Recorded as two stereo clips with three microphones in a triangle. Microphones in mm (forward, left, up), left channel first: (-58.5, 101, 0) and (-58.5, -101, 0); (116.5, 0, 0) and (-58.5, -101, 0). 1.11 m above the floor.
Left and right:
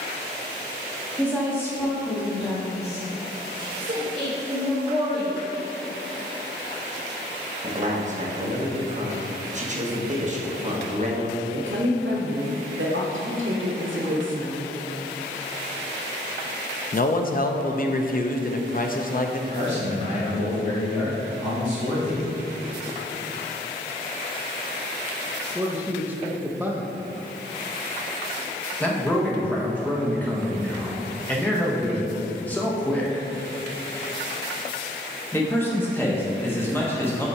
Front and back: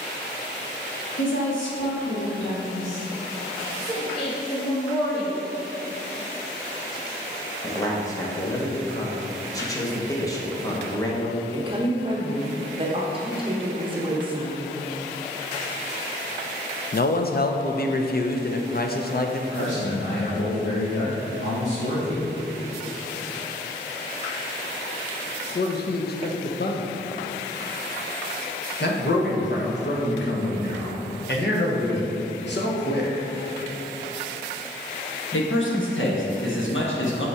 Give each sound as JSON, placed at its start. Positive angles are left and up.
{"t": 1.2, "sound": "a woman speaking", "azimuth_deg": 5, "distance_m": 2.0}
{"t": 3.6, "sound": "a woman speaking", "azimuth_deg": -35, "distance_m": 2.0}
{"t": 7.6, "sound": "a man speaking", "azimuth_deg": -45, "distance_m": 1.2}
{"t": 11.5, "sound": "a woman speaking", "azimuth_deg": -85, "distance_m": 1.1}
{"t": 16.9, "sound": "a man speaking", "azimuth_deg": 55, "distance_m": 0.5}
{"t": 19.5, "sound": "a man speaking", "azimuth_deg": 40, "distance_m": 2.0}
{"t": 25.6, "sound": "a man speaking", "azimuth_deg": -10, "distance_m": 0.6}
{"t": 28.8, "sound": "a man speaking", "azimuth_deg": 10, "distance_m": 1.3}
{"t": 35.3, "sound": "a man speaking", "azimuth_deg": 10, "distance_m": 1.3}